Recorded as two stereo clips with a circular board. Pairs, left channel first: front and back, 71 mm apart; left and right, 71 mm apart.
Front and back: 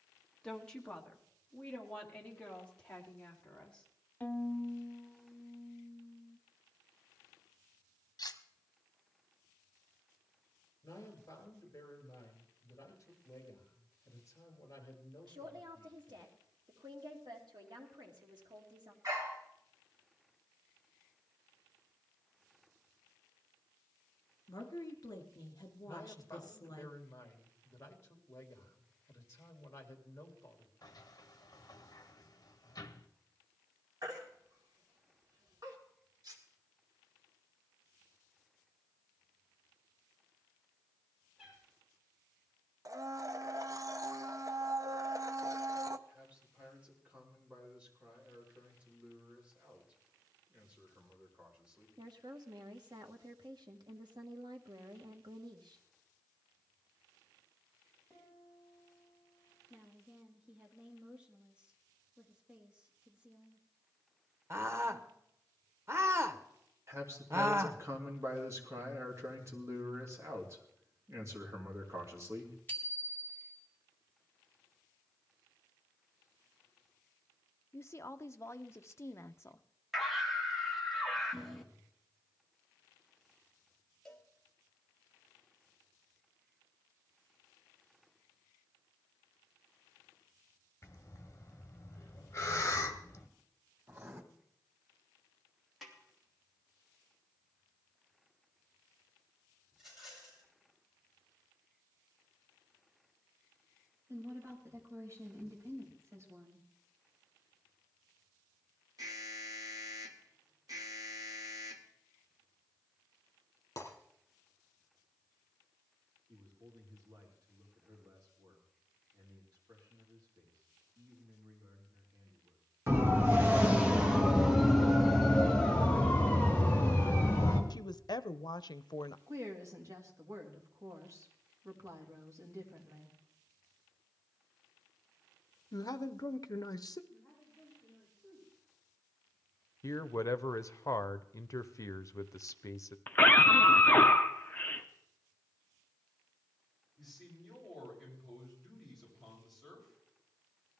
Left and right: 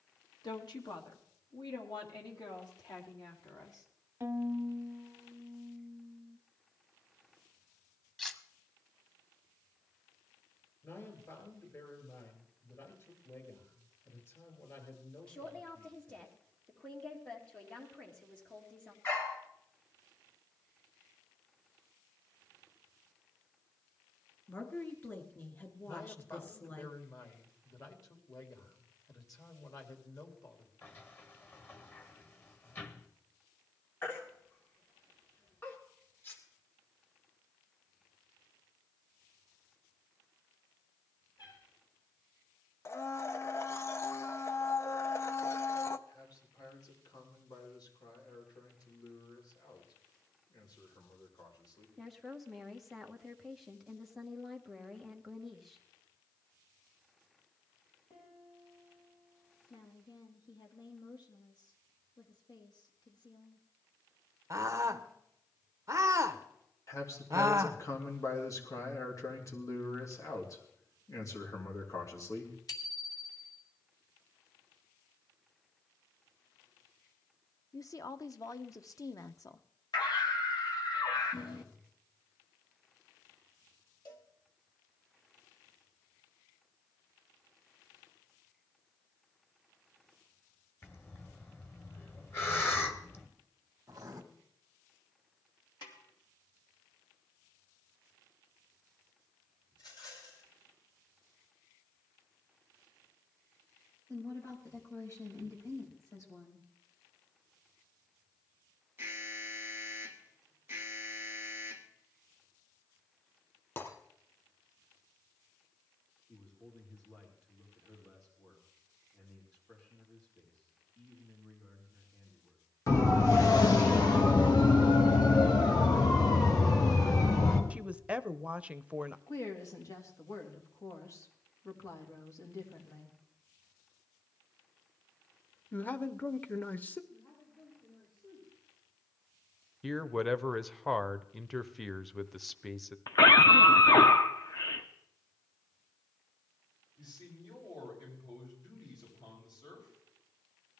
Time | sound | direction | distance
0.4 | a woman speaking | 80° left | 1.5 m
4.2 | a violin | 55° right | 0.8 m
8.2 | cutlery clinking | 10° left | 0.9 m
10.8 | a man speaking | 45° left | 6.5 m
15.3 | a man speaking | 165° left | 2.5 m
19.0 | a dog barking | 145° left | 4.5 m
24.5 | a woman speaking | 30° left | 2.5 m
25.9 | a man speaking | 55° left | 2.5 m
30.8 | a sliding door | 30° left | 1.1 m
34.0 | a baby crying | 150° left | 2.5 m
36.2 | cutlery clinking | 150° left | 2.5 m
41.4 | a cat meowing | 95° left | 7 m
42.9 | a blender | 140° left | 0.7 m
46.1 | a man speaking | 110° left | 5 m
52.0 | a woman speaking | straight behind | 1.6 m
58.1 | a piano | 90° left | 5.5 m
59.7 | a woman speaking | 105° left | 2 m
64.5 | a scream | 130° right | 1.0 m
66.9 | a man speaking | 130° left | 2.5 m
72.7 | a bicycle bell | 65° left | 2.5 m
77.7 | a woman speaking | 55° left | 0.8 m
79.9 | a scream | 90° left | 2.5 m
84.0 | a cowbell | 85° left | 2 m
90.8 | breathing | 40° left | 1.7 m
93.9 | writing | 125° right | 1.7 m
95.8 | a snare drum | 95° left | 3 m
99.7 | a rattle | 95° left | 8 m
104.1 | a woman speaking | 130° left | 5 m
109.0 | an alarm | 150° right | 1.4 m
113.8 | breaking glass | 40° left | 5 m
116.3 | a man speaking | 150° left | 3.5 m
122.9 | a siren | 125° left | 2 m
127.7 | a woman speaking | 20° right | 0.5 m
129.3 | a woman speaking | 135° left | 2 m
135.7 | a man speaking | 25° left | 0.8 m
137.1 | a man speaking | 80° left | 8.5 m
139.8 | a man speaking | straight ahead | 0.7 m
143.1 | a scream | 65° left | 0.8 m
147.0 | a man speaking | 90° left | 7.5 m